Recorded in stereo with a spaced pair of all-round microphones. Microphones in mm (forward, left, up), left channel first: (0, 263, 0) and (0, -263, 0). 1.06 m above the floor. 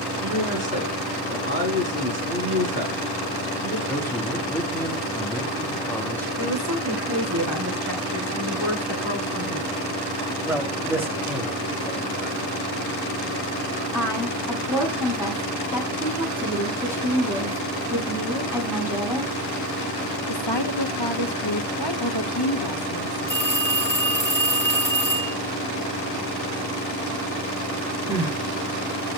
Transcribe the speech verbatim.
Universal. Obviously, school use that. Because you look with him and make him promise. There was something crazy about his gestures and the words that broke from him. Well, this ain't. I have told Princess steps in captivity between years with you as my jailer. The sight of her father's grief quite overcame us.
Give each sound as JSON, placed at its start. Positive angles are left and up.
{"t": 0.2, "sound": "a man speaking", "side_deg": -20, "distance_m": 8.5}
{"t": 3.9, "sound": "a man speaking", "side_deg": 5, "distance_m": 2.5}
{"t": 6.4, "sound": "a woman speaking", "side_deg": -45, "distance_m": 8.5}
{"t": 10.4, "sound": "a man speaking", "side_deg": -5, "distance_m": 2.5}
{"t": 13.9, "sound": "a woman speaking", "side_deg": -5, "distance_m": 7.5}
{"t": 20.3, "sound": "a woman speaking", "side_deg": 50, "distance_m": 1.3}
{"t": 23.3, "sound": "a phone ringing", "side_deg": 20, "distance_m": 5.0}
{"t": 28.1, "sound": "crying", "side_deg": -5, "distance_m": 7.0}